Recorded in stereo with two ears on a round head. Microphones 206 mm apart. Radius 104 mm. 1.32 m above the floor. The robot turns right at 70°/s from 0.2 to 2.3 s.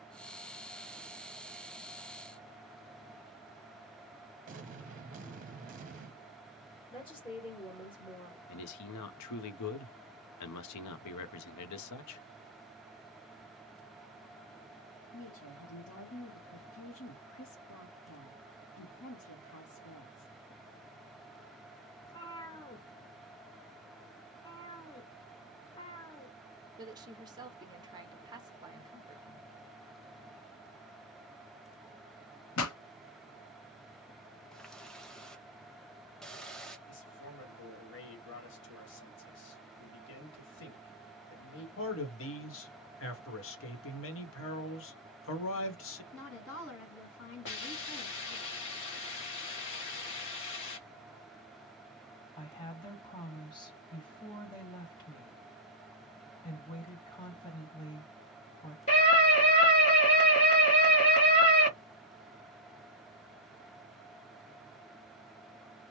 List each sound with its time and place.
4.5 s an explosion: 35° right (ahead or behind), 0.7 m
6.9 s a woman speaking: 20° left (ahead or behind), 1.2 m
8.5 s a man speaking: 85° left, 0.5 m
15.1 s a woman speaking: 60° left (ahead or behind), 0.9 m
22.0 s a cat meowing: 20° left (ahead or behind), 0.6 m
26.8 s a woman speaking: 20° right (ahead or behind), 1.0 m
32.6 s a pop: 65° left (ahead or behind), 0.8 m
34.5 s a running tap: 5° left (ahead or behind), 0.6 m
36.9 s a man speaking: 55° left (ahead or behind), 1.6 m
41.8 s a man speaking: 60° left (ahead or behind), 1.0 m
46.1 s a woman speaking: 60° left (ahead or behind), 1.7 m
47.5 s a hiss: 55° left (ahead or behind), 1.0 m
52.4 s a woman speaking: 20° left (ahead or behind), 1.5 m
58.9 s a scream: 30° left (ahead or behind), 0.9 m